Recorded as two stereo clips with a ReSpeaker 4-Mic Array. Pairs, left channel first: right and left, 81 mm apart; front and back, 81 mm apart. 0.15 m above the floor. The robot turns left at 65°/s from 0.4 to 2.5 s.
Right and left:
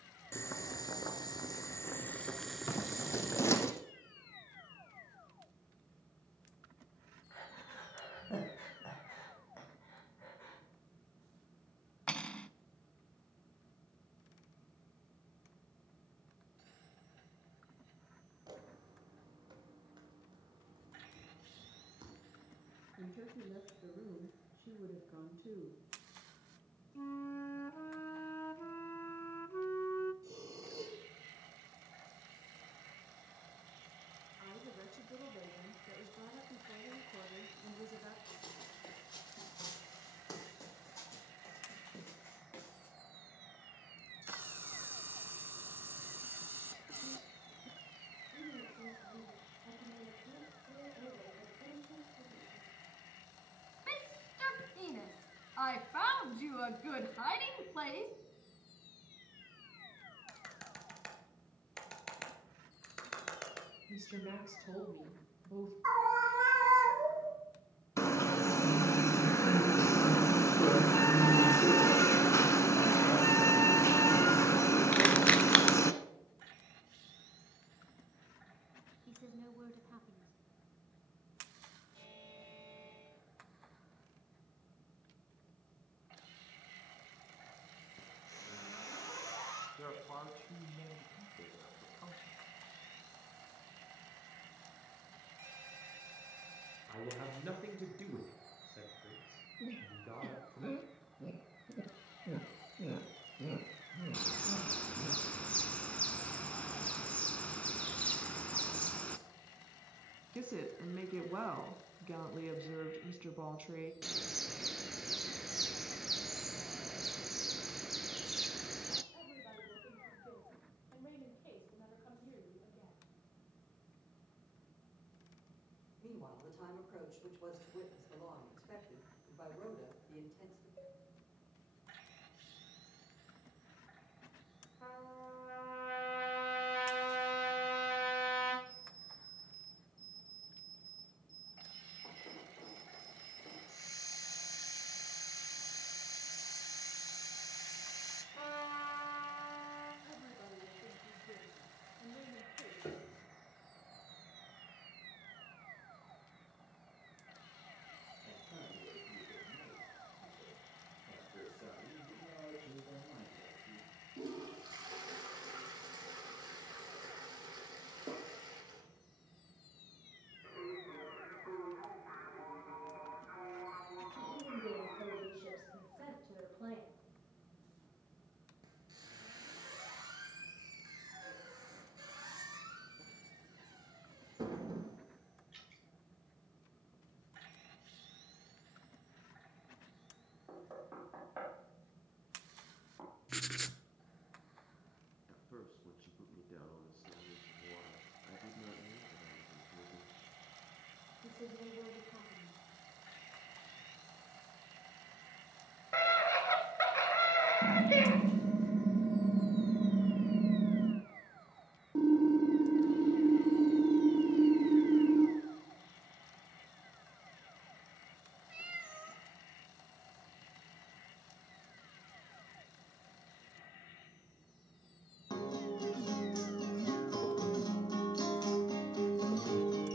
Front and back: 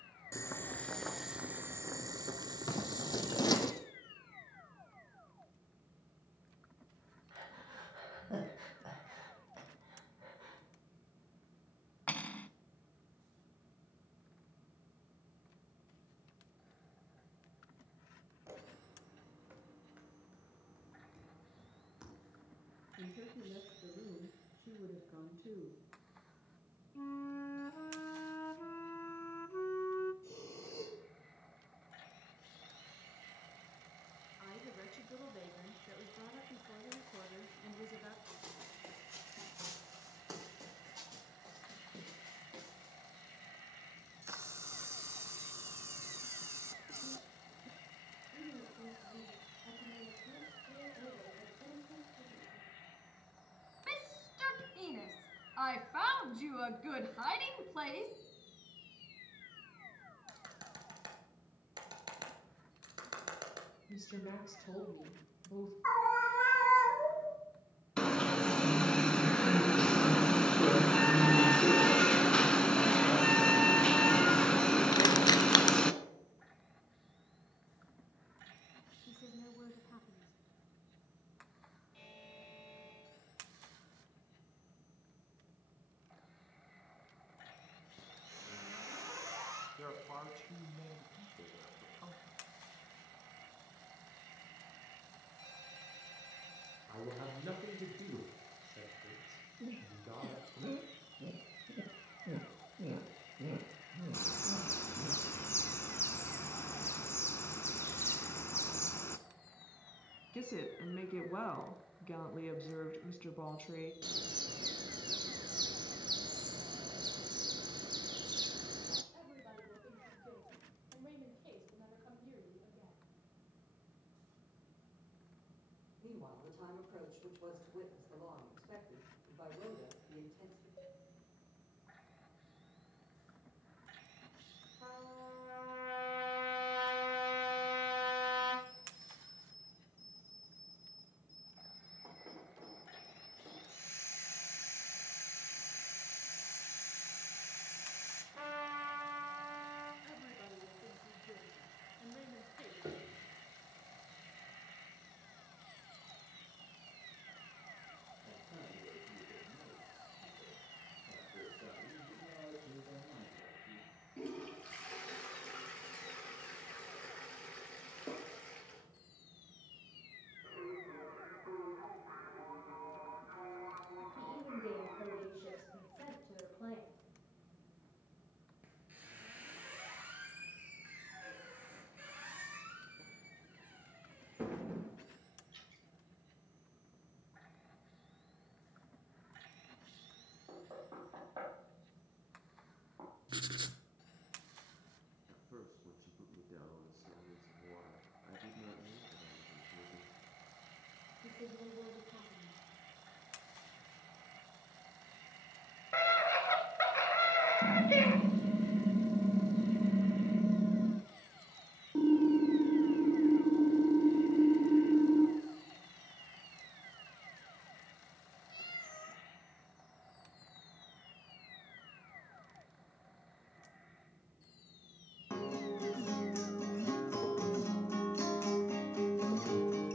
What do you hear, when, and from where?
0.3 s boiling: 45° right, 1.2 m; by 3.7 s straight behind, 1.2 m
2.7 s scissors: 35° right, 1.5 m
7.3 s breathing: 150° right, 5 m
12.1 s cutlery clinking: 35° right, 0.6 m
18.5 s footsteps: 125° left, 2.5 m; by 22.8 s 95° left, 6 m
23.0 s a woman speaking: 135° left, 1.7 m
26.9 s a flute: 45° right, 0.6 m
30.2 s breathing: 50° left, 3.5 m
34.4 s a woman speaking: 100° left, 2 m
38.2 s running footsteps: 105° right, 4.5 m; by 43.0 s 155° right, 7 m
44.0 s a camera shutter: 140° left, 1.0 m
48.3 s a woman speaking: 95° left, 6 m
53.9 s a shout: 115° right, 1.0 m
60.3 s typing on a keyboard: 170° right, 2 m
63.9 s a woman speaking: 40° left, 3.5 m
65.8 s a scream: 55° left, 2.5 m
68.0 s an alarm: 75° right, 0.9 m
74.9 s crushing: 20° right, 0.9 m
79.1 s a woman speaking: 35° left, 1.2 m
81.9 s a buzzer: 95° left, 9 m
88.0 s a squeak: 135° right, 2.5 m
89.8 s a man speaking: 105° right, 1.6 m
95.4 s a ringtone: 35° left, 3 m
96.9 s a man speaking: 155° left, 2.5 m
99.6 s a squeak: 170° right, 2 m
104.1 s a bird: 30° right, 0.7 m
110.3 s a woman speaking: 45° left, 1.1 m
114.0 s a bird: 175° left, 0.7 m
119.1 s a woman speaking: 155° right, 5 m
126.0 s a woman speaking: 175° left, 10 m
130.8 s a cowbell: 30° right, 2.5 m
134.8 s a trumpet: 165° right, 5.5 m
138.7 s an alarm clock: 125° right, 8 m
143.7 s a hiss: 55° right, 1.1 m
148.3 s a trumpet: 120° right, 4 m
150.0 s a woman speaking: 85° right, 2.5 m
152.8 s a piano: 145° right, 1.4 m
158.2 s a man speaking: 175° left, 4 m
164.2 s a toilet flushing: 70° left, 3.5 m
170.4 s singing: straight behind, 8.5 m
174.2 s a woman speaking: 70° left, 5 m
178.6 s a squeak: 110° left, 2.5 m
185.5 s dripping: 175° left, 9.5 m
190.5 s knocking: 155° left, 4 m
193.3 s writing: 175° right, 0.6 m
195.3 s a man speaking: 160° right, 1.6 m
201.2 s a woman speaking: 170° left, 5.5 m
205.9 s a scream: 45° right, 2.5 m
207.6 s typing on a keyboard: 120° left, 4.5 m
218.5 s a cat meowing: 15° left, 1.2 m
225.3 s a guitar: 60° right, 2 m